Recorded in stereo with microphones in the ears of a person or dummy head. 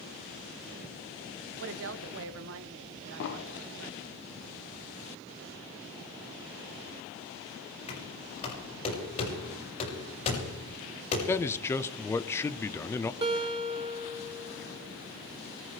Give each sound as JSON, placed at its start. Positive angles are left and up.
{"t": 1.6, "sound": "a woman speaking", "side_deg": -60, "distance_m": 0.8}
{"t": 3.2, "sound": "an explosion", "side_deg": 55, "distance_m": 0.7}
{"t": 7.9, "sound": "knocking", "side_deg": 30, "distance_m": 6.5}
{"t": 11.3, "sound": "a man speaking", "side_deg": 10, "distance_m": 0.7}
{"t": 13.2, "sound": "a guitar", "side_deg": -25, "distance_m": 1.6}